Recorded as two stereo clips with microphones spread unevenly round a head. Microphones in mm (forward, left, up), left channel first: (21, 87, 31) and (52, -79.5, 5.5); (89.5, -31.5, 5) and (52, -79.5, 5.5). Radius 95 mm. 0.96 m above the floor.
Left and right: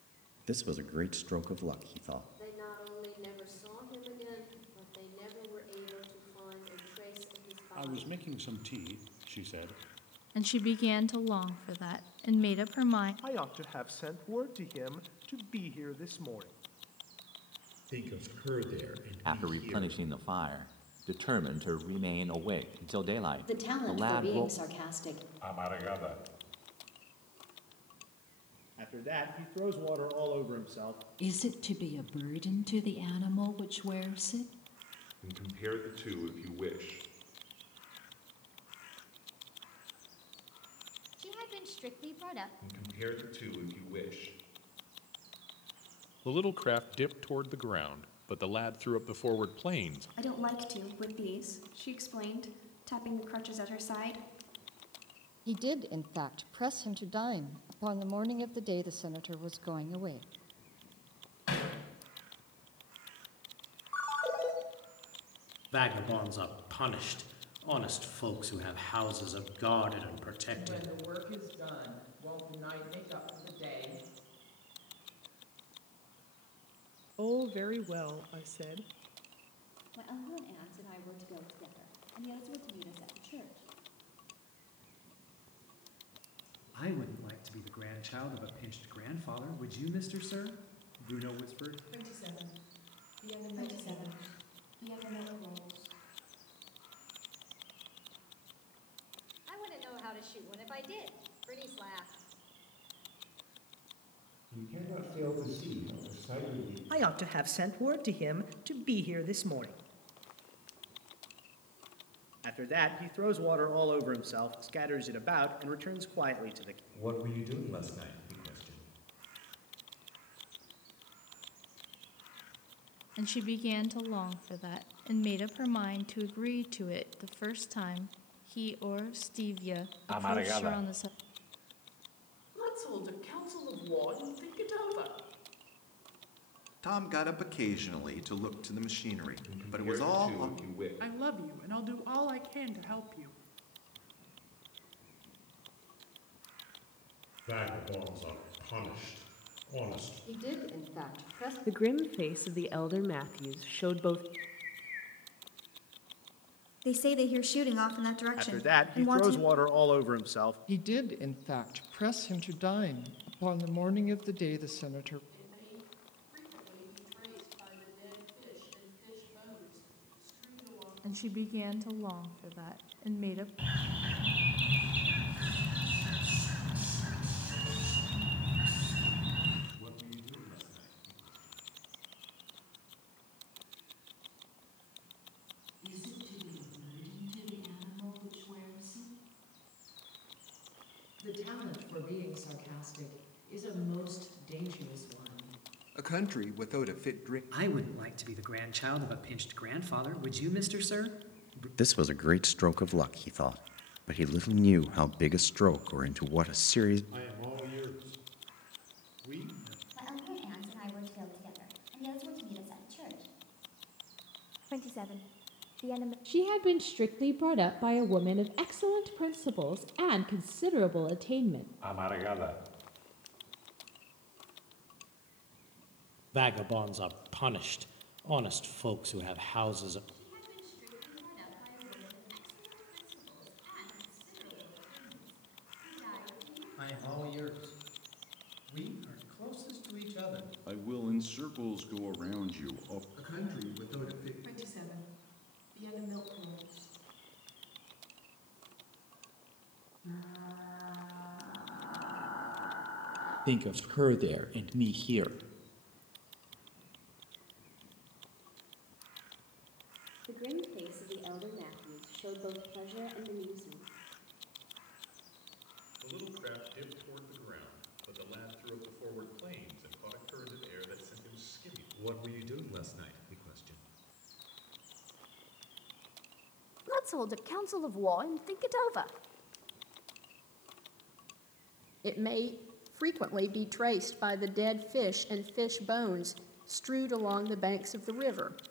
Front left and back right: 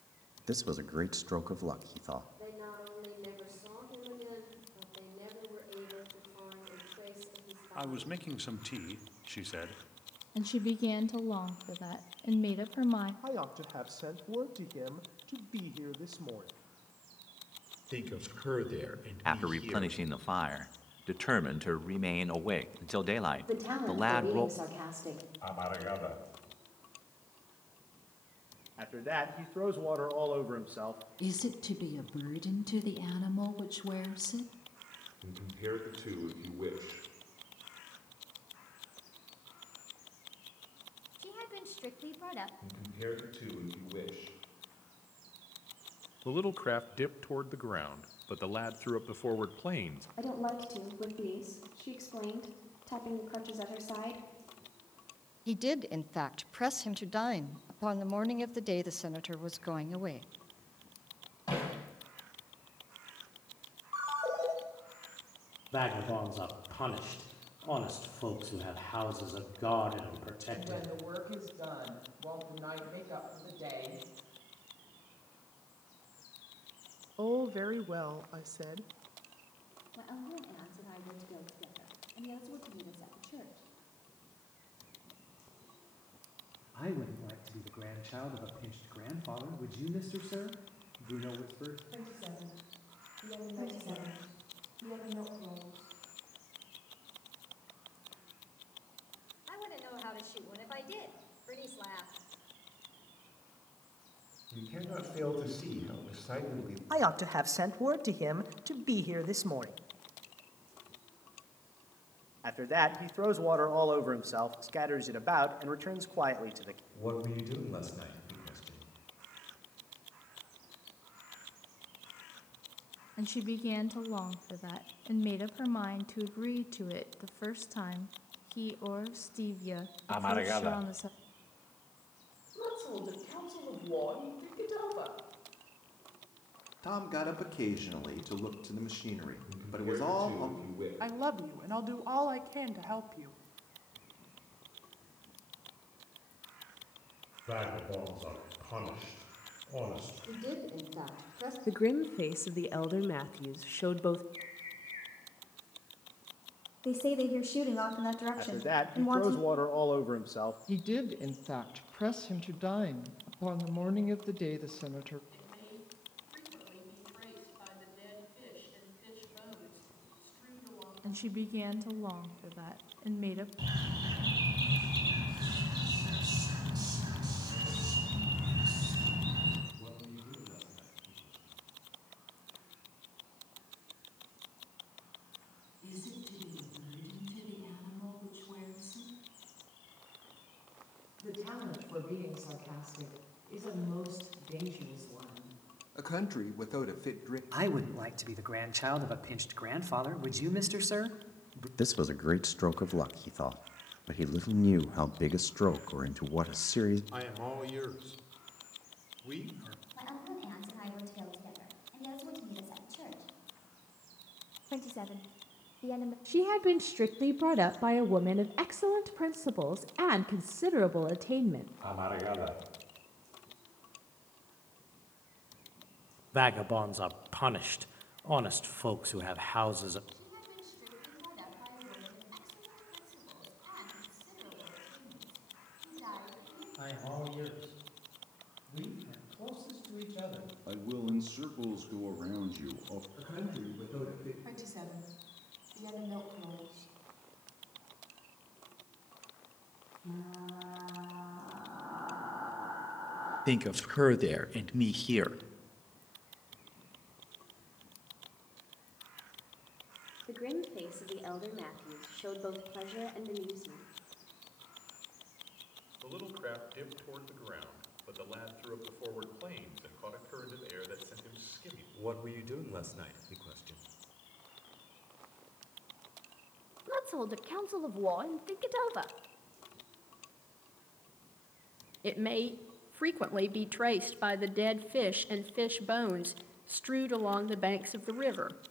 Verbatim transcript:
This was a great stroke of luck, he thought. They not only never saw him again, but they never were able to find a trace of his body. I was making some tea, she said. And she began to long for that and made up her mind. I ought to have sent word to him to be here this morning. Think of her there and After replenishing here. the fire, determined to remain awake until daylight, the, talent the lad for being sarcastic. Amaragada. After that, he throws water all over himself. Is it to be a burden to the animal which wears it? And compare the two if you wish. She had been strictly brought up. And compare the two if you wish. The little craft dipped toward the ground, but the lad threw up the forward planes. I don't like to with these, she explained, tapping the crutches at her side. He did, in fact, press him to dine upon the morning of the day the senator was going away. Vagabonds are punished. Honest folks who have houses are guarded and protected. When the work is done, won't the night make up for the day? Oh, very well, I said. My uncle and aunts and I were to go together, and the others were to meet us at the church. I wouldn't like to be the grandchild of a pinched grandfather, would you, Mister Sir? Bruno whispered. Twenty-seven. You never met Twenty-seven. You never met Rose. I wouldn't know how to shoot one if I did. Bernice laughed. You cannot fail to see how excitedly... I ought to have sent word to him to be here this morning. After that, he throws water all over himself, scatters it about, and returns quietly to the... What were you doing last night, he questioned. And she began to long for that, and made up her mind to agree to it the first time he or Stevia approached her on the side. Let's hold a council of war and think it over. Tom got up occasionally to look to the machinery, but it was all... I love you, and I'll do all I can to help you. Vagabonds are punished. Honest. He did, in fact, press... The grim face of the elder Matthews showed both... They say they hear shooting off in that direction. After that, he throws water all over himself. He did, in fact, press him to dine upon the morning of the day the senator... And she began to long for that, and made up... Is it to be a burden to the animal which wears it? The talent for being sarcastic is a most dangerous one. A country without a fit grip. I wouldn't like to be the grandchild of a pinched grandfather, would you, Mister Sir? This was a great stroke of luck, he thought, but he little knew how big a stroke or into what a series... I am all yours. We are... My uncle and aunts and I were to go together, and the others were to meet us at the church. Twenty-seven. The enemy... She had been strictly brought up by a woman of excellent principles and considerable attainment. Amaragada. Vagabonds are punished. Honest folks who have houses... Are... I am all yours. We are closest to each other. I will in circles go around you. Of a country without a big... Twenty-seven. The other milk rolls. Think of her there and me here. The grim face of the elder Matthews showed both pleasure and amusement. The little craft dipped toward the ground, but the lad threw up the forward planes and caught a current of air that sent him skimming. What were you doing last night? He questioned. Let's hold a council of war and think it over. It may frequently be traced by the dead fish and fish bones strewed along the banks of the river.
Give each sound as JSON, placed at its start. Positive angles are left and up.
{"t": 0.5, "sound": "a man speaking", "azimuth_deg": -120, "distance_m": 1.0}
{"t": 2.4, "sound": "a woman speaking", "azimuth_deg": 175, "distance_m": 4.5}
{"t": 7.8, "sound": "a man speaking", "azimuth_deg": -35, "distance_m": 1.5}
{"t": 10.3, "sound": "a woman speaking", "azimuth_deg": 95, "distance_m": 0.7}
{"t": 13.2, "sound": "a man speaking", "azimuth_deg": -175, "distance_m": 0.9}
{"t": 17.9, "sound": "a man speaking", "azimuth_deg": -50, "distance_m": 3.0}
{"t": 19.2, "sound": "a man speaking", "azimuth_deg": -30, "distance_m": 0.9}
{"t": 23.5, "sound": "a woman speaking", "azimuth_deg": 160, "distance_m": 3.0}
{"t": 25.4, "sound": "a man speaking", "azimuth_deg": 15, "distance_m": 4.5}
{"t": 28.8, "sound": "a man speaking", "azimuth_deg": -70, "distance_m": 1.4}
{"t": 31.2, "sound": "a woman speaking", "azimuth_deg": 45, "distance_m": 1.2}
{"t": 35.2, "sound": "a man speaking", "azimuth_deg": -160, "distance_m": 3.5}
{"t": 41.2, "sound": "a woman speaking", "azimuth_deg": 0, "distance_m": 1.7}
{"t": 42.6, "sound": "a man speaking", "azimuth_deg": 80, "distance_m": 3.5}
{"t": 46.2, "sound": "a man speaking", "azimuth_deg": 55, "distance_m": 0.6}
{"t": 50.2, "sound": "a woman speaking", "azimuth_deg": 110, "distance_m": 2.5}
{"t": 55.5, "sound": "a woman speaking", "azimuth_deg": -45, "distance_m": 0.6}
{"t": 61.5, "sound": "hammering", "azimuth_deg": 120, "distance_m": 4.5}
{"t": 63.9, "sound": "a ringtone", "azimuth_deg": 180, "distance_m": 3.0}
{"t": 65.7, "sound": "a man speaking", "azimuth_deg": 115, "distance_m": 2.5}
{"t": 70.5, "sound": "a woman speaking", "azimuth_deg": -120, "distance_m": 5.0}
{"t": 77.2, "sound": "a woman speaking", "azimuth_deg": -130, "distance_m": 0.6}
{"t": 80.0, "sound": "a woman speaking", "azimuth_deg": 45, "distance_m": 2.5}
{"t": 86.7, "sound": "a man speaking", "azimuth_deg": 125, "distance_m": 1.5}
{"t": 91.9, "sound": "a woman speaking", "azimuth_deg": 135, "distance_m": 4.5}
{"t": 93.5, "sound": "a woman speaking", "azimuth_deg": 165, "distance_m": 7.0}
{"t": 99.5, "sound": "a woman speaking", "azimuth_deg": 5, "distance_m": 4.0}
{"t": 104.5, "sound": "a man speaking", "azimuth_deg": -30, "distance_m": 5.5}
{"t": 106.9, "sound": "a man speaking", "azimuth_deg": -105, "distance_m": 1.1}
{"t": 112.4, "sound": "a man speaking", "azimuth_deg": -95, "distance_m": 1.3}
{"t": 116.9, "sound": "a man speaking", "azimuth_deg": 25, "distance_m": 5.0}
{"t": 123.2, "sound": "a woman speaking", "azimuth_deg": 70, "distance_m": 0.8}
{"t": 130.1, "sound": "a man speaking", "azimuth_deg": -5, "distance_m": 1.2}
{"t": 132.6, "sound": "a woman speaking", "azimuth_deg": 90, "distance_m": 4.0}
{"t": 136.8, "sound": "a man speaking", "azimuth_deg": 90, "distance_m": 1.8}
{"t": 139.5, "sound": "a man speaking", "azimuth_deg": -160, "distance_m": 4.0}
{"t": 141.0, "sound": "a woman speaking", "azimuth_deg": -100, "distance_m": 1.5}
{"t": 147.5, "sound": "a man speaking", "azimuth_deg": 145, "distance_m": 4.0}
{"t": 150.3, "sound": "a woman speaking", "azimuth_deg": -175, "distance_m": 3.5}
{"t": 151.7, "sound": "a woman speaking", "azimuth_deg": 15, "distance_m": 0.8}
{"t": 154.3, "sound": "a bird", "azimuth_deg": 85, "distance_m": 4.5}
{"t": 156.8, "sound": "a woman speaking", "azimuth_deg": 120, "distance_m": 1.8}
{"t": 158.4, "sound": "a man speaking", "azimuth_deg": 100, "distance_m": 0.7}
{"t": 160.7, "sound": "a woman speaking", "azimuth_deg": 125, "distance_m": 0.9}
{"t": 165.3, "sound": "a woman speaking", "azimuth_deg": -5, "distance_m": 8.5}
{"t": 171.0, "sound": "a woman speaking", "azimuth_deg": -135, "distance_m": 1.0}
{"t": 173.6, "sound": "a bird", "azimuth_deg": -165, "distance_m": 3.0}
{"t": 179.7, "sound": "a man speaking", "azimuth_deg": 110, "distance_m": 7.0}
{"t": 185.8, "sound": "a woman speaking", "azimuth_deg": 0, "distance_m": 9.0}
{"t": 191.2, "sound": "a woman speaking", "azimuth_deg": 145, "distance_m": 9.0}
{"t": 195.9, "sound": "a man speaking", "azimuth_deg": 65, "distance_m": 1.3}
{"t": 197.5, "sound": "a man speaking", "azimuth_deg": -95, "distance_m": 1.7}
{"t": 201.8, "sound": "a man speaking", "azimuth_deg": 75, "distance_m": 0.5}
{"t": 207.1, "sound": "a man speaking", "azimuth_deg": -50, "distance_m": 3.5}
{"t": 209.9, "sound": "a woman speaking", "azimuth_deg": 15, "distance_m": 8.5}
{"t": 214.7, "sound": "a woman speaking", "azimuth_deg": 20, "distance_m": 1.5}
{"t": 216.2, "sound": "a woman speaking", "azimuth_deg": -115, "distance_m": 0.5}
{"t": 221.8, "sound": "a man speaking", "azimuth_deg": -160, "distance_m": 2.5}
{"t": 226.3, "sound": "a man speaking", "azimuth_deg": -90, "distance_m": 0.9}
{"t": 230.1, "sound": "a woman speaking", "azimuth_deg": -115, "distance_m": 7.5}
{"t": 236.8, "sound": "a man speaking", "azimuth_deg": 95, "distance_m": 6.5}
{"t": 240.7, "sound": "a man speaking", "azimuth_deg": -165, "distance_m": 1.7}
{"t": 243.1, "sound": "a man speaking", "azimuth_deg": 130, "distance_m": 9.5}
{"t": 244.4, "sound": "a woman speaking", "azimuth_deg": -110, "distance_m": 6.5}
{"t": 250.0, "sound": "frying", "azimuth_deg": 125, "distance_m": 9.5}
{"t": 253.5, "sound": "a man speaking", "azimuth_deg": -40, "distance_m": 1.1}
{"t": 260.3, "sound": "a woman speaking", "azimuth_deg": -25, "distance_m": 2.5}
{"t": 266.0, "sound": "a man speaking", "azimuth_deg": -70, "distance_m": 4.5}
{"t": 271.9, "sound": "a man speaking", "azimuth_deg": -80, "distance_m": 3.0}
{"t": 276.9, "sound": "a woman speaking", "azimuth_deg": 175, "distance_m": 0.6}
{"t": 282.0, "sound": "a woman speaking", "azimuth_deg": -100, "distance_m": 0.9}